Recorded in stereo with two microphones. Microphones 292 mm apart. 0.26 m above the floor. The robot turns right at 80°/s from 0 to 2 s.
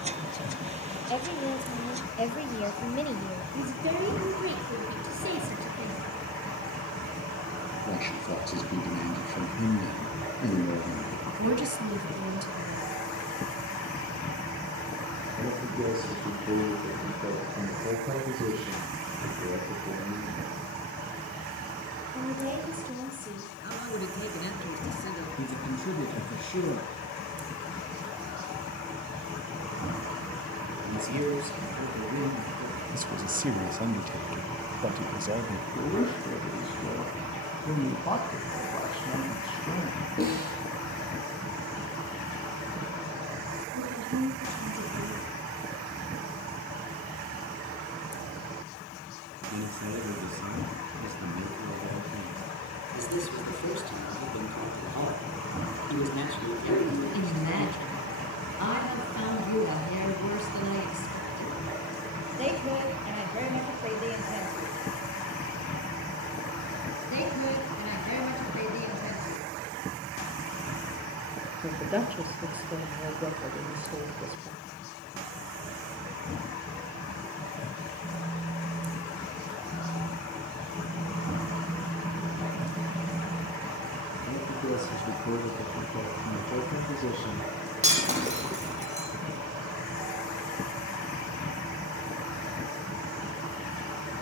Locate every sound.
1.1 s a woman speaking: 15° left (ahead or behind), 1.1 m; by 3.4 s 25° left (ahead or behind), 1.1 m
3.5 s a woman speaking: 40° right (ahead or behind), 4 m
7.8 s a man speaking: 35° left (ahead or behind), 5 m
11.3 s a woman speaking: 50° right (ahead or behind), 1.8 m
15.4 s a man speaking: 30° right (ahead or behind), 6.5 m
22.1 s a woman speaking: 25° right (ahead or behind), 8.5 m
23.6 s a man speaking: 35° left (ahead or behind), 3 m
25.4 s a man speaking: 40° left (ahead or behind), 2 m
30.8 s a man speaking: 65° right (ahead or behind), 5 m
32.9 s a man speaking: 25° right (ahead or behind), 1.2 m
35.8 s a man speaking: 15° left (ahead or behind), 2.5 m
40.2 s a snare drum: 30° left (ahead or behind), 8 m
43.7 s a woman speaking: 60° right (ahead or behind), 8.5 m
49.5 s a man speaking: 60° right (ahead or behind), 2.5 m
52.9 s a man speaking: 80° left, 6.5 m
56.6 s a woman speaking: 75° left (ahead or behind), 6.5 m
62.4 s a woman speaking: 20° right (ahead or behind), 5.5 m
67.1 s a woman speaking: 65° left (ahead or behind), 4.5 m
71.6 s a woman speaking: 5° right (ahead or behind), 5 m
77.9 s a phone buzzing: 10° left (ahead or behind), 9.5 m
84.2 s a man speaking: 40° left (ahead or behind), 3 m
87.8 s breaking glass: 20° right (ahead or behind), 6 m